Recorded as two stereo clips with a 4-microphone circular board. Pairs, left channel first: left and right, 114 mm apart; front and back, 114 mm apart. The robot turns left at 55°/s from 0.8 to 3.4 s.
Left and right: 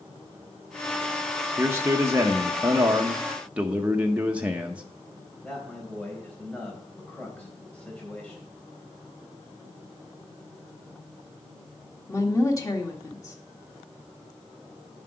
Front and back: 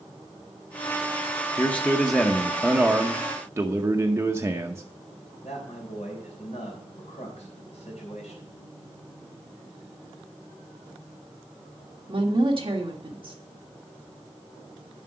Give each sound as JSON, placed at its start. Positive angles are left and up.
{"t": 1.6, "sound": "a man speaking", "azimuth_deg": -50, "distance_m": 0.8}
{"t": 5.4, "sound": "a man speaking", "azimuth_deg": 10, "distance_m": 4.0}
{"t": 12.1, "sound": "a woman speaking", "azimuth_deg": 145, "distance_m": 1.8}